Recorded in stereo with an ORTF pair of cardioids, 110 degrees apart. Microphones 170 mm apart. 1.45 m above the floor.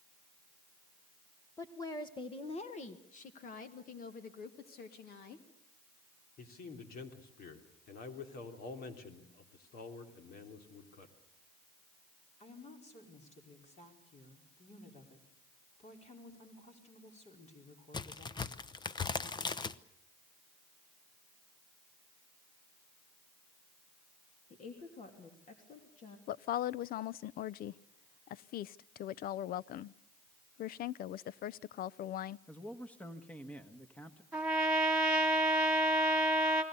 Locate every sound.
1.6 s a woman speaking: 15° left, 1.4 m; by 5.5 s 70° left, 3 m
6.4 s a man speaking: 65° left, 3.5 m
12.4 s a woman speaking: 40° left, 5 m
17.9 s a crack: 25° left, 0.8 m
24.5 s a woman speaking: 45° left, 3 m
26.3 s a woman speaking: 65° left, 0.5 m
32.5 s a man speaking: 10° left, 1.4 m
34.3 s a trumpet: 5° right, 3 m